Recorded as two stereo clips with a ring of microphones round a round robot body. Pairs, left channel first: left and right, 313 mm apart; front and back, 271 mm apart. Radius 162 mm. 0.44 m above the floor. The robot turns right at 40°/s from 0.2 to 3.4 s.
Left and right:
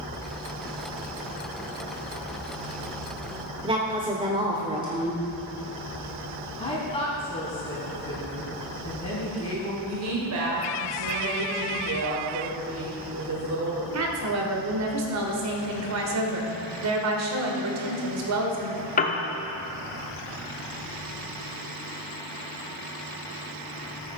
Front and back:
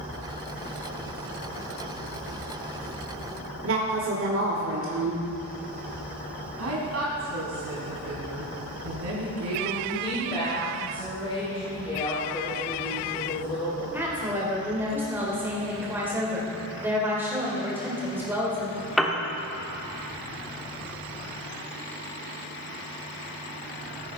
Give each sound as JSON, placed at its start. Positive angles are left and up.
{"t": 3.6, "sound": "a woman speaking", "azimuth_deg": -160, "distance_m": 1.2}
{"t": 6.6, "sound": "a woman speaking", "azimuth_deg": 160, "distance_m": 3.5}
{"t": 9.9, "sound": "a woman speaking", "azimuth_deg": -70, "distance_m": 2.0}
{"t": 13.9, "sound": "a woman speaking", "azimuth_deg": -100, "distance_m": 1.8}
{"t": 19.0, "sound": "a piano", "azimuth_deg": 90, "distance_m": 1.1}